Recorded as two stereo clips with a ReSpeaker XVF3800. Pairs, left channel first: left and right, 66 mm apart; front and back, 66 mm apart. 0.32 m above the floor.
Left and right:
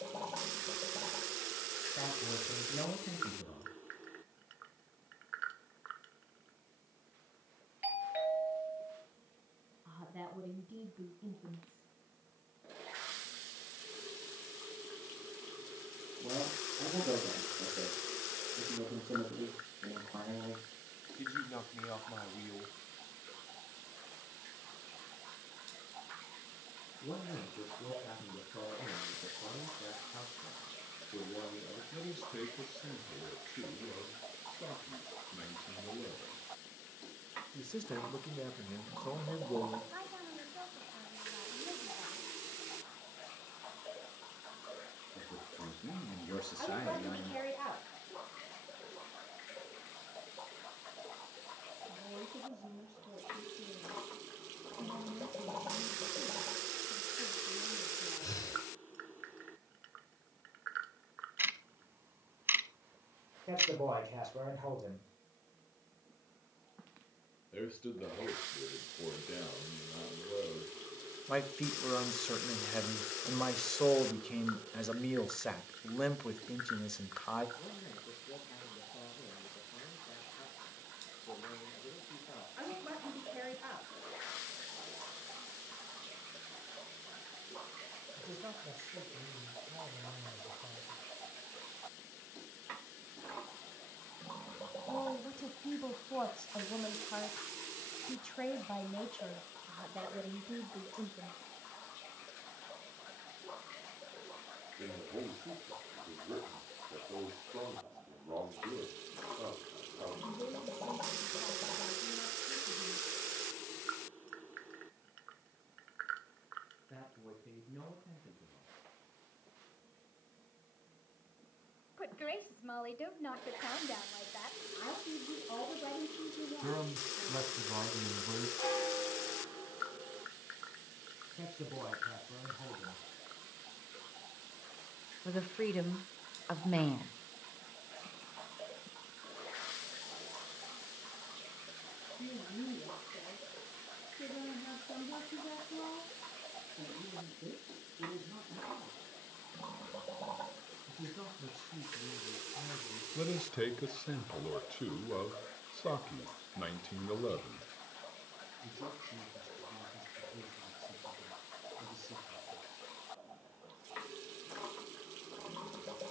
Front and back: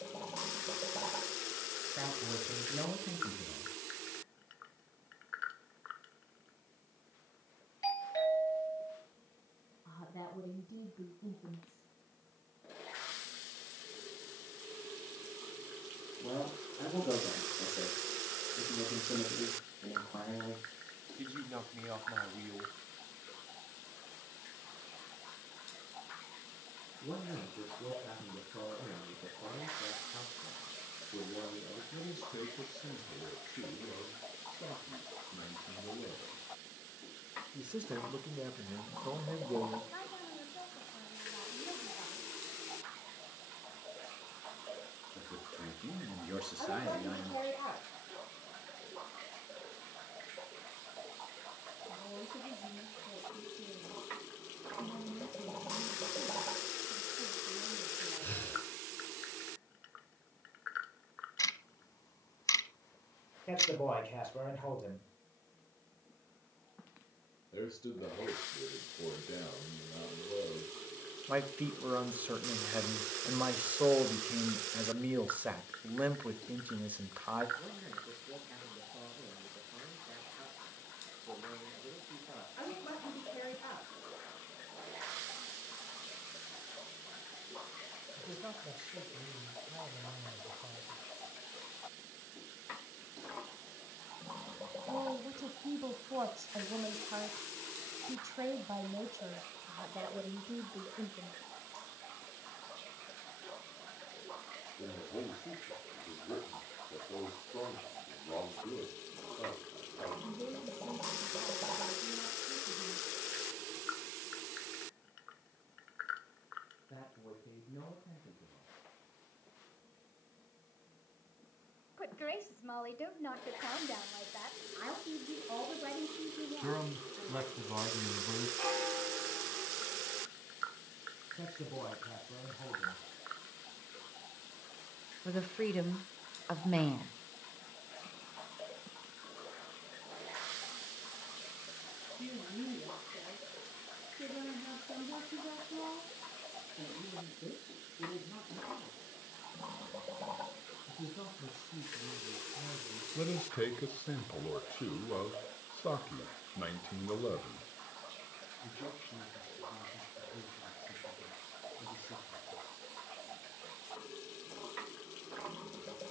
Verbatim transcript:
Stop working. No one can begin. Ah, that would indeed be infamous. Well, I will go then, I said, looking at him timidly and inquiringly. Did you knock me off my wheel? One night was brought out in the car around with the fire flat outcome to warn the other. Let us take a sample or two of Stocky, nineteen eleven. His sister, looking after him, saw him rolling. Lie down on the sofa for a little while and you'll be better. But with drinking and in your society, I would like to be carried out. Go on to the Venus Court Theater. And then meet me at the new street to discuss the language here. Catch the boy, Casper, and hold him. There stood the host that had poured down the mountain road. My feet were uncertain and heavy, and my soul became as a meal sack, limp with emptiness and tired. One night there strolled out of the Fall Inn with a fine fat housewife, to a morning a little too far. I would let you be carried out. It is not much sleep you need. I am a man of the closet. Oh, what a feeble corpse, a woman's heart, betrayed by nature. Ah, that would indeed be infamous. In the Holy Sutra, it is written that those strong in wrongdoing become unhealthy. And when he seems to be satisfied, do not speak to him. That boy paid no attention to her. Good gracious, Molly, don't knock the town down like that. I'll feed you all the bread and cheese you want. Durham left the garden and rose. Catch the boy, Casper, and hold him. For the freedom of man. Dear me, I said. You're going to have some virtues after all? And even at this, it is not improbable. It is not much sleep you need either. Let us take a sample or two of Saki, nineteen eleven. Rejection of Mister Martin's proposal would simply be a decision of fate.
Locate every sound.
2.0 s a man speaking: 115° left, 6 m
7.8 s a doorbell: 30° right, 9.5 m
9.8 s a woman speaking: 30° right, 3 m
16.2 s a man speaking: 45° right, 9 m
21.2 s a man speaking: 115° left, 1.8 m
27.0 s a man speaking: 60° left, 4 m
31.9 s a man speaking: 5° left, 5.5 m
37.5 s a man speaking: 150° left, 1.1 m
39.9 s a woman speaking: 40° right, 2.5 m
45.1 s a man speaking: 100° left, 3.5 m
46.6 s a woman speaking: 20° left, 6 m
51.9 s a woman speaking: 45° right, 8 m
58.2 s breathing: 60° left, 2.5 m
61.4 s ticking: 35° right, 0.7 m
63.5 s a man speaking: 60° right, 8.5 m
67.5 s a man speaking: 20° left, 5 m
71.3 s a man speaking: 160° left, 1.2 m
77.6 s a man speaking: 90° left, 5 m
82.6 s a woman speaking: 20° right, 6 m
88.2 s a man speaking: 110° right, 1.8 m
94.9 s a woman speaking: 160° left, 1.9 m
99.7 s a woman speaking: 140° right, 1.0 m
104.8 s a man speaking: 50° right, 7.5 m
110.2 s a woman speaking: 80° left, 3.5 m
116.9 s a man speaking: 5° left, 5 m
122.0 s a woman speaking: 35° left, 1.8 m
124.8 s a woman speaking: 105° left, 5 m
126.6 s a man speaking: 105° right, 1.9 m
128.6 s a bell: 60° left, 4 m
131.3 s a man speaking: 25° right, 3 m
135.2 s a woman speaking: 55° left, 1.0 m
142.2 s a woman speaking: 100° left, 5.5 m
146.8 s a man speaking: 70° right, 8 m
150.9 s a man speaking: 5° right, 4.5 m
153.2 s a man speaking: 30° left, 1.0 m
158.6 s a man speaking: 60° right, 3.5 m